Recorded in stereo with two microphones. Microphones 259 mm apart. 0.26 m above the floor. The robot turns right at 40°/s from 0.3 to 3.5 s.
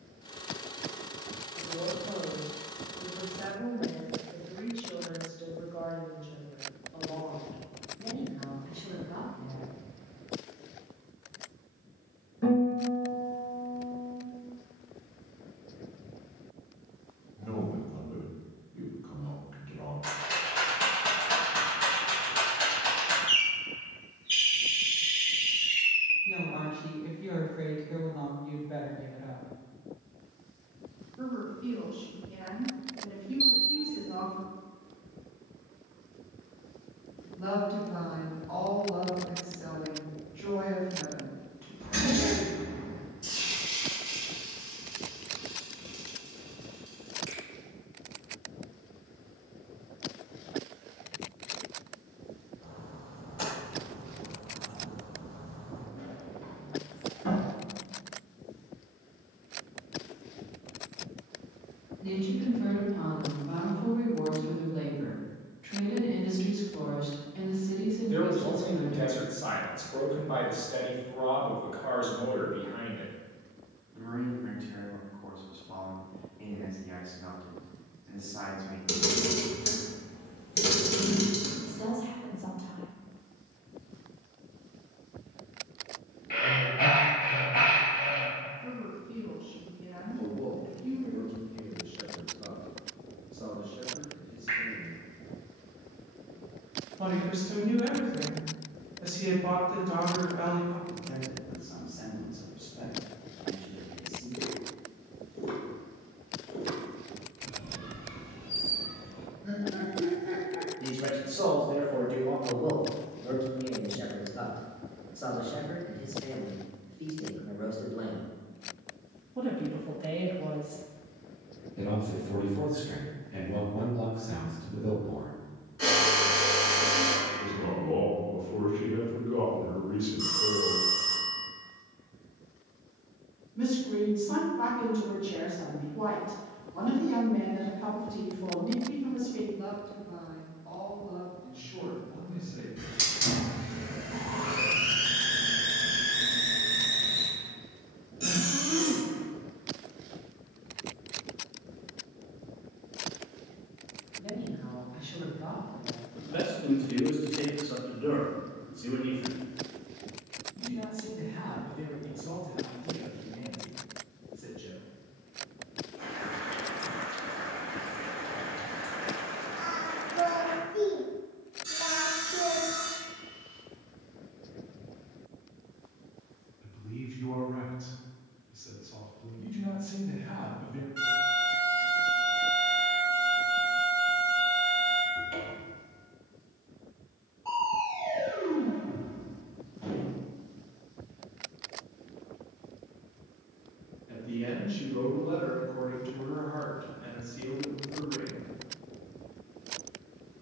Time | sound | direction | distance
1.6 | a woman speaking | 40° right | 1.2 m
8.0 | a woman speaking | 50° left (ahead or behind) | 1.8 m
12.4 | a guitar | 70° left (ahead or behind) | 1.9 m
17.4 | a man speaking | 5° left (ahead or behind) | 0.9 m
20.0 | a rattle | 50° left (ahead or behind) | 1.6 m
23.3 | a bird | 30° left (ahead or behind) | 0.9 m
26.2 | a woman speaking | 5° left (ahead or behind) | 1.0 m
31.2 | a woman speaking | 5° left (ahead or behind) | 1.4 m
33.4 | a bell | 55° left (ahead or behind) | 0.7 m
37.4 | a woman speaking | 5° right (ahead or behind) | 1.3 m
41.8 | a zipper | 30° left (ahead or behind) | 1.4 m
43.2 | frying | 20° left (ahead or behind) | 1.2 m
47.3 | a finger snap | 15° right (ahead or behind) | 1.3 m
52.6 | a splash | 20° left (ahead or behind) | 0.9 m
56.0 | a sliding door | 75° left (ahead or behind) | 1.2 m
62.0 | a woman speaking | 35° left (ahead or behind) | 1.9 m
68.1 | a man speaking | 20° left (ahead or behind) | 1.3 m
73.9 | a man speaking | 10° right (ahead or behind) | 1.5 m
78.9 | a camera shutter | 40° left (ahead or behind) | 0.5 m
81.6 | a woman speaking | 30° left (ahead or behind) | 1.6 m
86.3 | breathing | 35° left (ahead or behind) | 0.6 m
88.6 | a woman speaking | 10° right (ahead or behind) | 1.8 m
90.2 | a man speaking | 20° right (ahead or behind) | 0.9 m
94.5 | dripping | 70° left (ahead or behind) | 2.0 m
97.0 | a woman speaking | 20° right (ahead or behind) | 1.2 m
100.9 | a man speaking | 25° left (ahead or behind) | 1.3 m
104.4 | tapping | 35° left (ahead or behind) | 1.0 m
107.4 | a squeak | 35° left (ahead or behind) | 1.2 m
109.4 | laughter | 25° left (ahead or behind) | 1.1 m
110.8 | a man speaking | 25° right (ahead or behind) | 1.1 m
112.4 | a man speaking | 10° left (ahead or behind) | 0.9 m
119.3 | a woman speaking | 20° right (ahead or behind) | 1.2 m
121.8 | a man speaking | 25° left (ahead or behind) | 1.6 m
125.8 | a drill | 70° left (ahead or behind) | 1.9 m
127.2 | a man speaking | 60° left (ahead or behind) | 1.9 m
130.2 | a phone ringing | 10° left (ahead or behind) | 0.5 m
133.6 | a woman speaking | 35° left (ahead or behind) | 1.7 m
139.5 | a woman speaking | 30° left (ahead or behind) | 1.7 m
141.4 | a man speaking | 20° left (ahead or behind) | 1.4 m
142.8 | a hiss | 60° left (ahead or behind) | 1.3 m
148.2 | a zipper | 50° right (ahead or behind) | 0.6 m
154.2 | a woman speaking | 20° left (ahead or behind) | 1.0 m
156.2 | a man speaking | 30° left (ahead or behind) | 1.3 m
160.5 | a man speaking | 50° left (ahead or behind) | 1.8 m
166.0 | boiling | 75° left (ahead or behind) | 1.5 m
169.6 | singing | 70° left (ahead or behind) | 1.4 m
171.6 | sawing | 20° right (ahead or behind) | 0.7 m
176.6 | a man speaking | 35° left (ahead or behind) | 2.0 m
179.4 | a man speaking | 30° right (ahead or behind) | 1.1 m
181.0 | a violin | 80° right | 0.7 m
185.1 | a cupboard door | 30° right (ahead or behind) | 0.5 m
187.4 | crushing | 10° left (ahead or behind) | 0.9 m
194.1 | a man speaking | 45° left (ahead or behind) | 2.0 m